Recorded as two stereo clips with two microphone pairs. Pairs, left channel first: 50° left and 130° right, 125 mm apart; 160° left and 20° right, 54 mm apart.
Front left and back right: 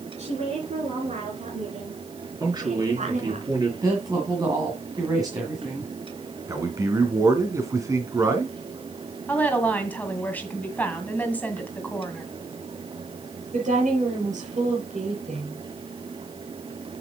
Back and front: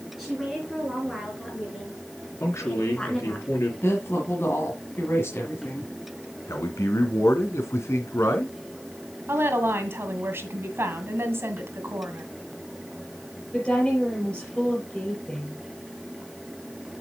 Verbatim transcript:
She waited for a long while without moving. Punctually, if the appointed fifth level doll erased everything. Can we be rewarded if we think right? I'll add a line telling where she can be found, and then send it to the coroner. The dining room was full of gay things.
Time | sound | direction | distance
0.2 | a woman speaking | 105° right | 5 m
2.4 | a man speaking | straight behind | 4 m
3.8 | a woman speaking | straight behind | 2 m
6.5 | a man speaking | 170° left | 2.5 m
9.3 | a woman speaking | 25° right | 2.0 m
13.5 | a woman speaking | 125° right | 5 m